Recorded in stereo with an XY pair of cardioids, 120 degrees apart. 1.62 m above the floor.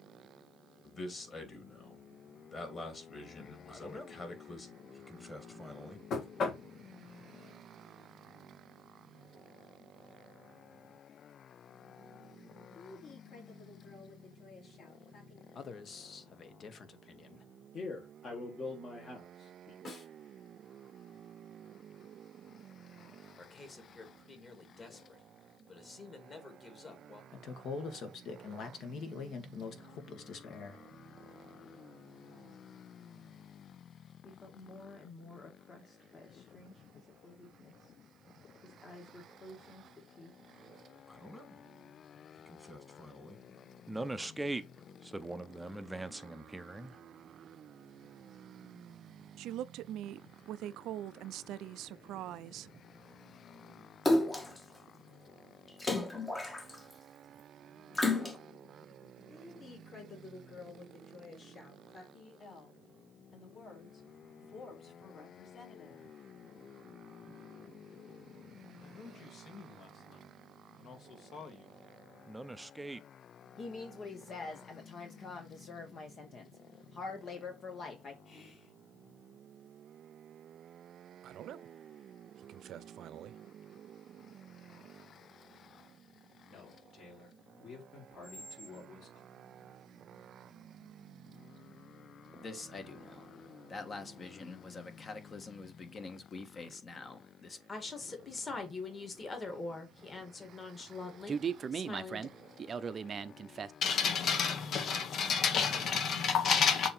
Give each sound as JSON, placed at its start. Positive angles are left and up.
{"t": 0.8, "sound": "a man speaking", "azimuth_deg": 35, "distance_m": 3.0}
{"t": 3.7, "sound": "a man speaking", "azimuth_deg": 15, "distance_m": 1.7}
{"t": 6.1, "sound": "knocking", "azimuth_deg": 60, "distance_m": 1.3}
{"t": 12.7, "sound": "a woman speaking", "azimuth_deg": 55, "distance_m": 3.0}
{"t": 15.6, "sound": "a man speaking", "azimuth_deg": 45, "distance_m": 1.1}
{"t": 17.7, "sound": "a man speaking", "azimuth_deg": 45, "distance_m": 1.9}
{"t": 19.9, "sound": "a snare drum", "azimuth_deg": 40, "distance_m": 3.0}
{"t": 23.4, "sound": "a man speaking", "azimuth_deg": 30, "distance_m": 2.5}
{"t": 27.3, "sound": "a man speaking", "azimuth_deg": 60, "distance_m": 1.7}
{"t": 34.2, "sound": "a woman speaking", "azimuth_deg": 35, "distance_m": 1.8}
{"t": 41.1, "sound": "a man speaking", "azimuth_deg": 15, "distance_m": 2.0}
{"t": 43.9, "sound": "a man speaking", "azimuth_deg": -5, "distance_m": 0.7}
{"t": 49.4, "sound": "a woman speaking", "azimuth_deg": -70, "distance_m": 0.5}
{"t": 54.0, "sound": "a splash", "azimuth_deg": 20, "distance_m": 1.2}
{"t": 59.3, "sound": "a woman speaking", "azimuth_deg": 35, "distance_m": 4.0}
{"t": 62.1, "sound": "a woman speaking", "azimuth_deg": 45, "distance_m": 3.5}
{"t": 68.8, "sound": "a man speaking", "azimuth_deg": 55, "distance_m": 1.8}
{"t": 72.3, "sound": "a man speaking", "azimuth_deg": -5, "distance_m": 0.6}
{"t": 73.6, "sound": "a woman speaking", "azimuth_deg": 45, "distance_m": 1.0}
{"t": 78.2, "sound": "whispering", "azimuth_deg": 60, "distance_m": 3.5}
{"t": 81.2, "sound": "a man speaking", "azimuth_deg": -60, "distance_m": 0.9}
{"t": 86.5, "sound": "a man speaking", "azimuth_deg": 55, "distance_m": 4.0}
{"t": 88.2, "sound": "a squeak", "azimuth_deg": 40, "distance_m": 2.0}
{"t": 92.3, "sound": "a man speaking", "azimuth_deg": 35, "distance_m": 1.3}
{"t": 97.7, "sound": "a woman speaking", "azimuth_deg": 30, "distance_m": 2.0}
{"t": 101.3, "sound": "a man speaking", "azimuth_deg": -35, "distance_m": 0.7}
{"t": 103.8, "sound": "dripping", "azimuth_deg": 55, "distance_m": 1.1}